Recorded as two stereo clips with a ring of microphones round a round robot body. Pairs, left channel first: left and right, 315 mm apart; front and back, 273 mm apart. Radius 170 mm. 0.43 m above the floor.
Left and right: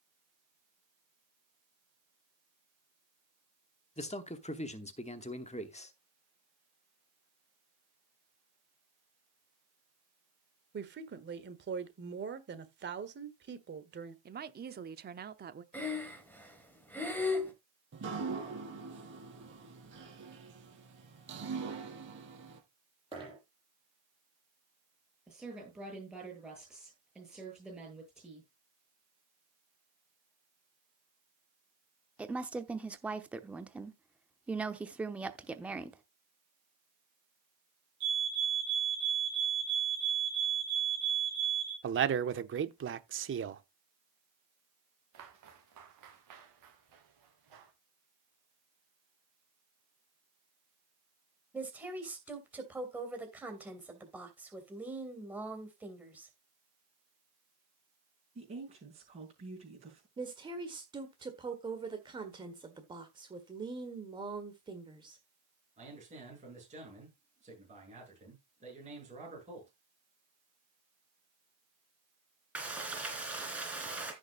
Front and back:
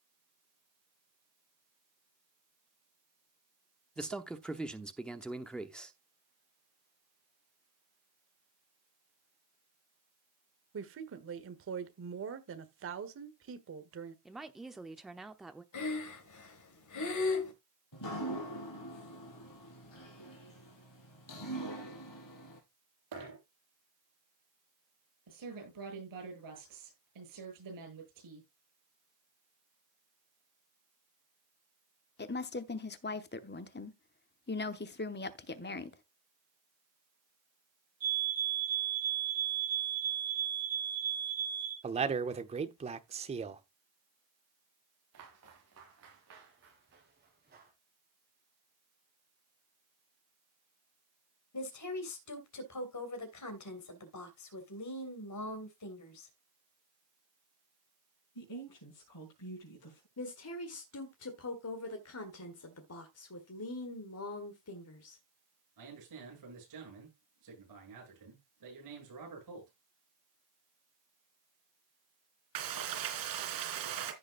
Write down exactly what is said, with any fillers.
The stock of provisions began to increase. We frequently employed more than a thousand people during... It might easily turn out that way. A servant brought in buttered rusks and served the men with tea. It must have been his wife that ruined him. You know he threw me up to get married. A letter with a great black seal. Miss Terry stooped to poke over the contents of the box with lean, long fingers. The ancients called beauty the... Miss Terry stooped to poke over the contents of the box with lean, long fingers. I understand from this gentleman, signifying Atherton, that your name's Robert Holt.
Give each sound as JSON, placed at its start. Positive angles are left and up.
{"t": 4.0, "sound": "a man speaking", "azimuth_deg": 80, "distance_m": 1.0}
{"t": 10.7, "sound": "a woman speaking", "azimuth_deg": -145, "distance_m": 1.4}
{"t": 14.2, "sound": "a woman speaking", "azimuth_deg": -90, "distance_m": 0.8}
{"t": 15.7, "sound": "breathing", "azimuth_deg": 5, "distance_m": 2.0}
{"t": 17.9, "sound": "dripping", "azimuth_deg": -30, "distance_m": 3.5}
{"t": 23.1, "sound": "a dropped coin", "azimuth_deg": -165, "distance_m": 8.0}
{"t": 25.3, "sound": "a woman speaking", "azimuth_deg": 180, "distance_m": 9.5}
{"t": 32.2, "sound": "a woman speaking", "azimuth_deg": -5, "distance_m": 0.9}
{"t": 38.0, "sound": "a fire alarm", "azimuth_deg": -115, "distance_m": 4.5}
{"t": 41.8, "sound": "a man speaking", "azimuth_deg": -120, "distance_m": 0.9}
{"t": 45.1, "sound": "footsteps", "azimuth_deg": -135, "distance_m": 3.5}
{"t": 51.5, "sound": "a woman speaking", "azimuth_deg": -5, "distance_m": 3.0}
{"t": 58.4, "sound": "a woman speaking", "azimuth_deg": -20, "distance_m": 5.5}
{"t": 60.2, "sound": "a woman speaking", "azimuth_deg": -15, "distance_m": 1.6}
{"t": 65.8, "sound": "a man speaking", "azimuth_deg": -160, "distance_m": 8.5}
{"t": 72.5, "sound": "frying", "azimuth_deg": -175, "distance_m": 3.0}